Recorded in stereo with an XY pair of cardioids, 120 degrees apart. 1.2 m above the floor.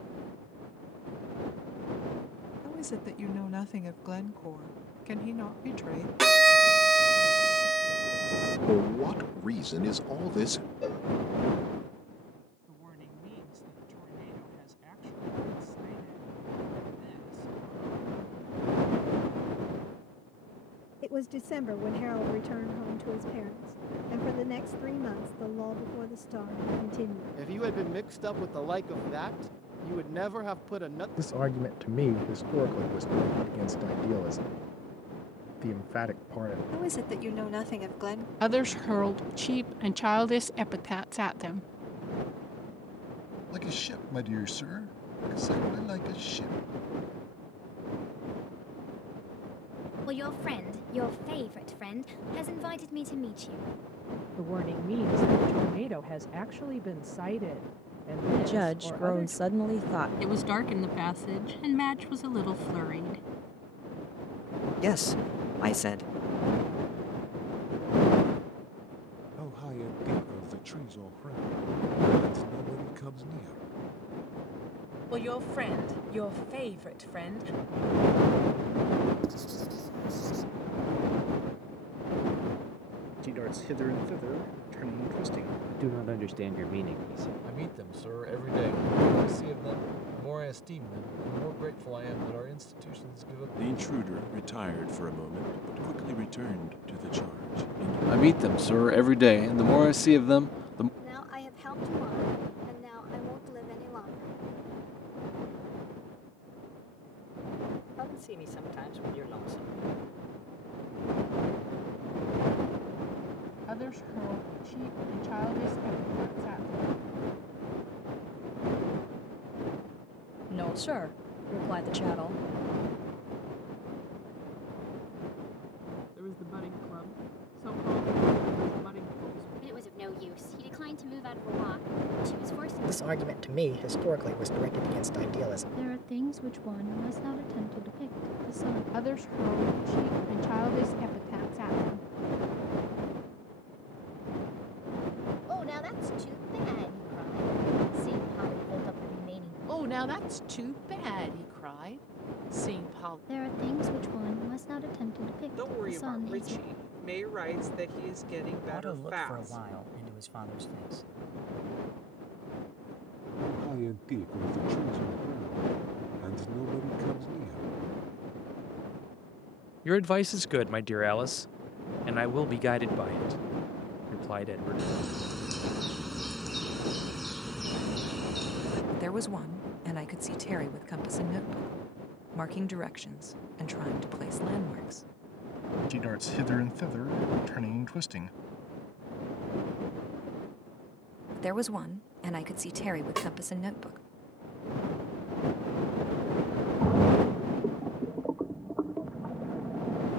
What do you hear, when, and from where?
2.6 s a woman speaking: 45° left
6.2 s a violin: 15° right
8.7 s a man speaking: 30° left
10.8 s a cowbell: 30° left
12.7 s a woman speaking: 50° right
21.0 s a woman speaking: 65° left
27.4 s a man speaking: 25° right
31.2 s a man speaking: 45° left
36.7 s a woman speaking: 45° left
38.4 s a woman speaking: straight ahead
43.5 s a man speaking: 50° left
50.1 s a woman speaking: 40° left
54.4 s a woman speaking: 20° right
58.4 s a woman speaking: 15° right
60.2 s a woman speaking: 55° left
64.8 s a man speaking: 50° left
69.4 s a man speaking: 20° right
75.1 s a woman speaking: 5° right
79.2 s writing: 45° right
83.2 s a man speaking: 65° right
85.7 s a man speaking: 60° right
87.4 s a man speaking: 40° right
93.6 s a man speaking: straight ahead
98.1 s a man speaking: 40° left
101.0 s a woman speaking: 25° left
108.0 s a man speaking: 60° left
113.7 s a woman speaking: 5° left
120.5 s a woman speaking: 25° left
126.2 s a woman speaking: straight ahead
129.6 s a woman speaking: 25° left
132.9 s a man speaking: 25° right
135.8 s a woman speaking: 15° right
138.9 s a woman speaking: 60° left
145.5 s a woman speaking: 5° right
149.7 s a woman speaking: 20° right
153.3 s a woman speaking: 35° left
155.6 s a woman speaking: 45° right
158.7 s a man speaking: 55° right
163.4 s a man speaking: 65° right
169.8 s a man speaking: 45° left
174.8 s a bird: 5° right
178.9 s a woman speaking: 10° left
185.9 s a man speaking: 55° left
191.3 s a woman speaking: 10° right
193.2 s a snare drum: 20° right
196.8 s a splash: 10° right